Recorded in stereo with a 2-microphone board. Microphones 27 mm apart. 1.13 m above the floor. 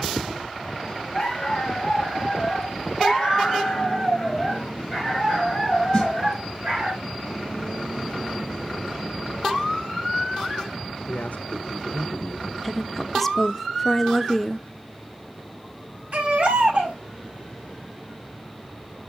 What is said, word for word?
Heaven help us both, for I love you.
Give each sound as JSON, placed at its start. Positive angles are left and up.
{"t": 1.1, "sound": "a dog barking", "side_deg": 20, "distance_m": 4.5}
{"t": 5.9, "sound": "a snare drum", "side_deg": 25, "distance_m": 5.0}
{"t": 11.1, "sound": "a man speaking", "side_deg": 65, "distance_m": 0.8}
{"t": 12.6, "sound": "a woman speaking", "side_deg": 5, "distance_m": 0.6}
{"t": 16.1, "sound": "a baby crying", "side_deg": -70, "distance_m": 5.0}